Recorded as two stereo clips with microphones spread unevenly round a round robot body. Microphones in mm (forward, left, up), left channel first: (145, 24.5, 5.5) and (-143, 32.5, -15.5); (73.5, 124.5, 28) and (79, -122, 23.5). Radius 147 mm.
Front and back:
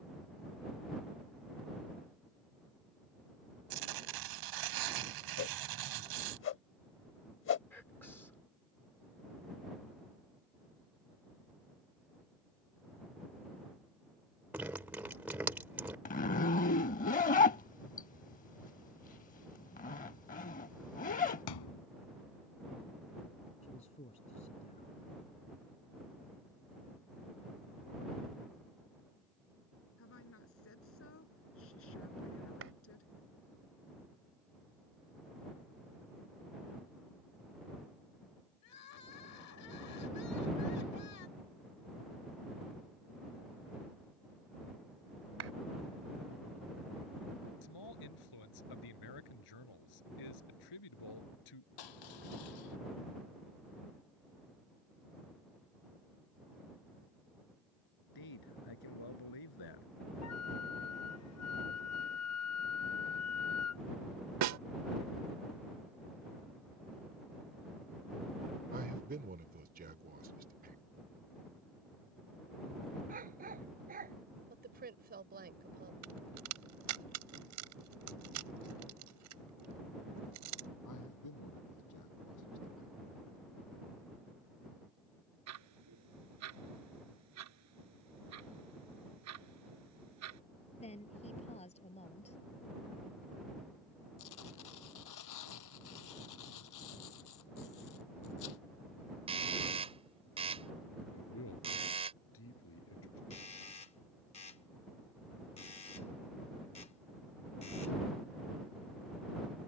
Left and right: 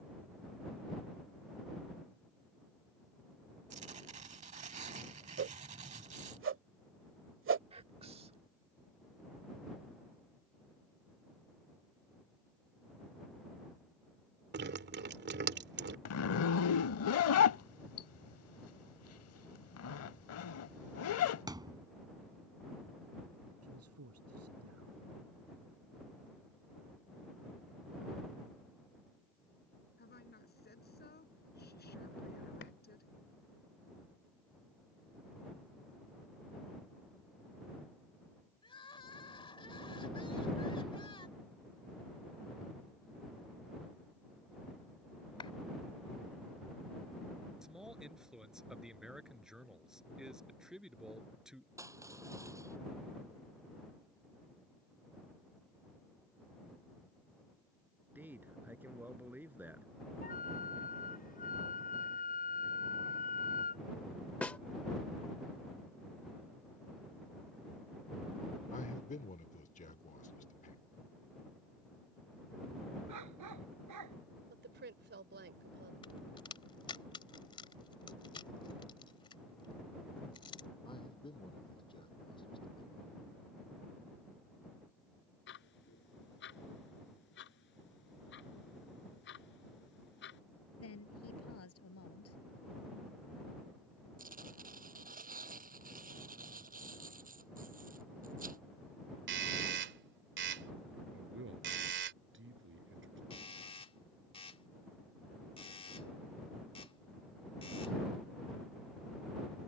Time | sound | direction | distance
3.7 | tearing paper | 155° right | ?
5.4 | a whoosh | 55° right | ?
7.7 | whispering | 85° right | ?
14.5 | dripping | 100° right | ?
16.1 | a zipper | 65° left | ?
21.5 | a thud | 15° right | ?
23.6 | a man speaking | 70° right | ?
30.0 | a woman speaking | 40° left | ?
32.6 | a clap | 140° left | ?
38.6 | crying | 25° left | ?
45.4 | a clap | 160° left | ?
47.6 | a man speaking | straight ahead | ?
51.8 | crushing | 10° right | ?
58.1 | a man speaking | 5° right | ?
60.2 | a flute | 35° left | ?
64.4 | a snare drum | 175° left | ?
68.7 | a man speaking | 140° left | ?
73.1 | a dog barking | 115° right | ?
74.5 | a woman speaking | 130° right | ?
76.0 | a crack | 165° left | ?
80.8 | a man speaking | 20° left | ?
85.5 | ticking | 145° left | ?
90.8 | a woman speaking | 65° left | ?
94.2 | tearing paper | 30° right | ?
99.3 | a doorbell | 115° right | ?
101.1 | a man speaking | 50° right | ?
103.3 | a doorbell | 50° left | ?